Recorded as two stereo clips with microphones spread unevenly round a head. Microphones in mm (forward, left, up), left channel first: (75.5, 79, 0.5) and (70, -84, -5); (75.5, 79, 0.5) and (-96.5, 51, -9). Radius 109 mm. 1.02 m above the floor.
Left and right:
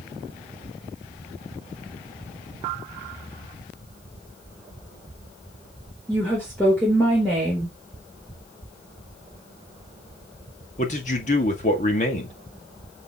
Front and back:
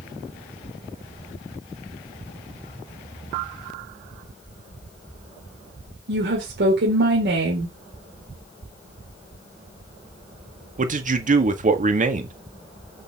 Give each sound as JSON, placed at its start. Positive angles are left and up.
{"t": 6.1, "sound": "a woman speaking", "azimuth_deg": 170, "distance_m": 4.0}
{"t": 10.8, "sound": "a man speaking", "azimuth_deg": 150, "distance_m": 1.9}